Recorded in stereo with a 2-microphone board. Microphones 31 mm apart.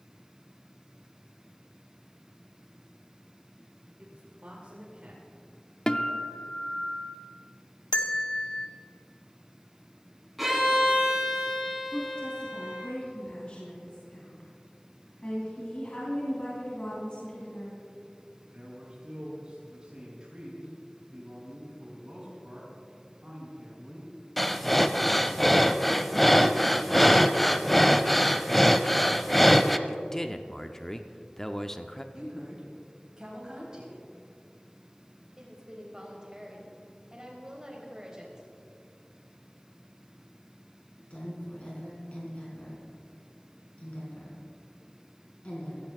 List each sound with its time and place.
4.0 s a man speaking: 45° right (ahead or behind), 2 m
5.9 s a guitar: 25° left (ahead or behind), 0.7 m
7.9 s a bell: 30° left (ahead or behind), 0.8 m
10.4 s a violin: 5° right (ahead or behind), 4.5 m
11.9 s a woman speaking: 40° left (ahead or behind), 3 m
18.5 s a man speaking: 30° right (ahead or behind), 5.5 m
24.4 s breathing: 5° left (ahead or behind), 0.5 m
29.9 s a man speaking: 15° left (ahead or behind), 0.7 m
32.1 s a woman speaking: 25° right (ahead or behind), 3.5 m
35.4 s a woman speaking: 25° right (ahead or behind), 3 m
41.1 s a woman speaking: 45° left (ahead or behind), 5 m